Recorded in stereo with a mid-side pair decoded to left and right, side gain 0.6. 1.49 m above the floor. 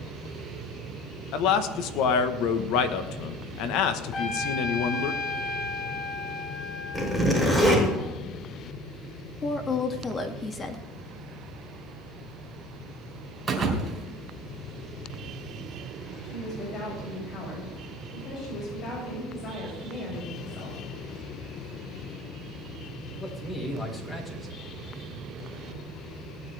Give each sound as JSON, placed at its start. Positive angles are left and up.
{"t": 1.3, "sound": "a man speaking", "azimuth_deg": 70, "distance_m": 1.3}
{"t": 4.1, "sound": "a trumpet", "azimuth_deg": 50, "distance_m": 1.8}
{"t": 6.9, "sound": "a zipper", "azimuth_deg": 10, "distance_m": 5.5}
{"t": 9.4, "sound": "a woman speaking", "azimuth_deg": 30, "distance_m": 2.0}
{"t": 13.5, "sound": "a thud", "azimuth_deg": -25, "distance_m": 3.5}
{"t": 16.2, "sound": "a woman speaking", "azimuth_deg": 45, "distance_m": 7.5}
{"t": 23.1, "sound": "a man speaking", "azimuth_deg": 25, "distance_m": 5.0}